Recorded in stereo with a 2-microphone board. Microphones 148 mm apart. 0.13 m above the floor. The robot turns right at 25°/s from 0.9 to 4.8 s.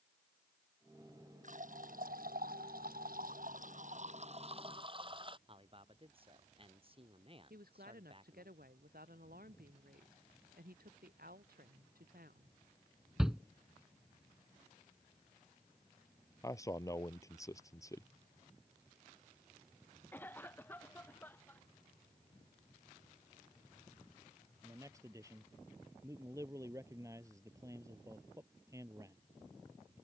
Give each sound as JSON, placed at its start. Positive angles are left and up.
{"t": 1.4, "sound": "a running tap", "azimuth_deg": -120}
{"t": 5.5, "sound": "a man speaking", "side_deg": -35}
{"t": 7.5, "sound": "a woman speaking", "side_deg": -80}
{"t": 13.2, "sound": "a shout", "side_deg": -5}
{"t": 16.4, "sound": "a man speaking", "side_deg": 20}
{"t": 20.1, "sound": "a cough", "side_deg": 15}
{"t": 24.6, "sound": "a man speaking", "side_deg": -20}